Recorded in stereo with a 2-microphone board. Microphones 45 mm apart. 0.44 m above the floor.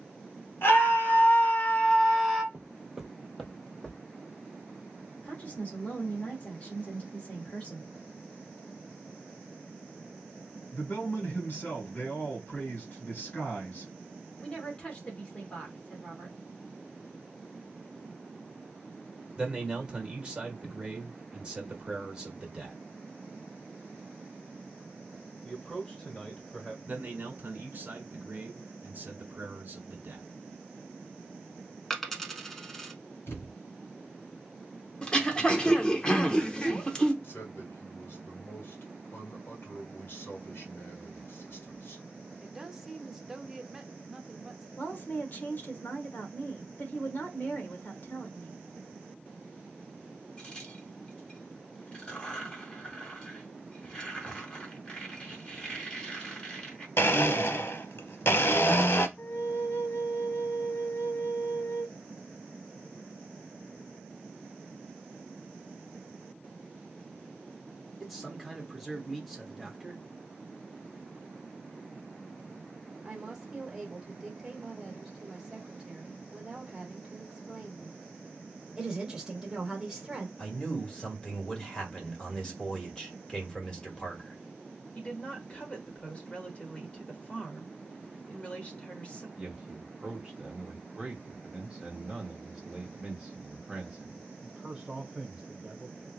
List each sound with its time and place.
0.6 s a scream: 60° left (ahead or behind), 1.5 m; by 2.4 s 5° right (ahead or behind), 0.9 m
2.5 s footsteps: 35° right (ahead or behind), 0.7 m; by 4.0 s 25° left (ahead or behind), 1.3 m
5.2 s a woman speaking: 30° left (ahead or behind), 1.5 m
10.7 s a man speaking: 40° left (ahead or behind), 1.7 m
14.4 s a woman speaking: 25° left (ahead or behind), 1.3 m
19.4 s a man speaking: 20° right (ahead or behind), 1.3 m
25.4 s a man speaking: 15° left (ahead or behind), 1.7 m
26.9 s a man speaking: 45° right (ahead or behind), 1.6 m
31.9 s a dropped coin: 5° left (ahead or behind), 0.7 m
33.3 s a thud: 65° left (ahead or behind), 1.7 m
35.0 s throat clearing: 20° left (ahead or behind), 0.7 m
37.2 s a man speaking: 55° left (ahead or behind), 1.8 m
42.4 s a woman speaking: 10° right (ahead or behind), 0.7 m
44.8 s a woman speaking: 45° left (ahead or behind), 1.0 m
50.4 s a crack: 25° left (ahead or behind), 1.6 m
57.0 s a blender: 60° left (ahead or behind), 0.6 m
59.2 s a flute: 55° left (ahead or behind), 0.6 m
68.0 s a man speaking: centre (ahead or behind), 1.1 m
73.0 s a woman speaking: 10° right (ahead or behind), 1.6 m
78.8 s a woman speaking: 15° right (ahead or behind), 1.4 m
80.4 s a man speaking: 20° left (ahead or behind), 1.8 m
85.0 s a woman speaking: 30° left (ahead or behind), 1.2 m
89.4 s a man speaking: 10° right (ahead or behind), 0.9 m
94.4 s a man speaking: 15° right (ahead or behind), 1.4 m